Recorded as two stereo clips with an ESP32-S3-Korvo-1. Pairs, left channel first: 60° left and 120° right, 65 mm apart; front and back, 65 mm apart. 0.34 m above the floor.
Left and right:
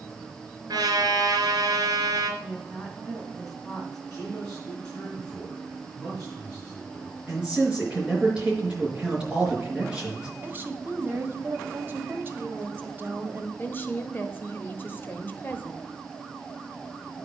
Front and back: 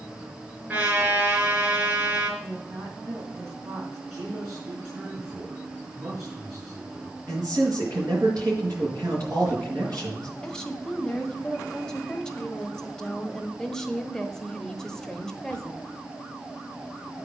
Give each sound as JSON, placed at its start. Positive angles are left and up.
{"t": 0.7, "sound": "a trumpet", "azimuth_deg": -120, "distance_m": 3.5}
{"t": 2.4, "sound": "a woman speaking", "azimuth_deg": 145, "distance_m": 2.5}
{"t": 4.1, "sound": "a man speaking", "azimuth_deg": 135, "distance_m": 3.5}
{"t": 7.3, "sound": "a man speaking", "azimuth_deg": 165, "distance_m": 4.5}
{"t": 10.4, "sound": "a woman speaking", "azimuth_deg": -80, "distance_m": 1.3}
{"t": 13.6, "sound": "a woman speaking", "azimuth_deg": 75, "distance_m": 0.9}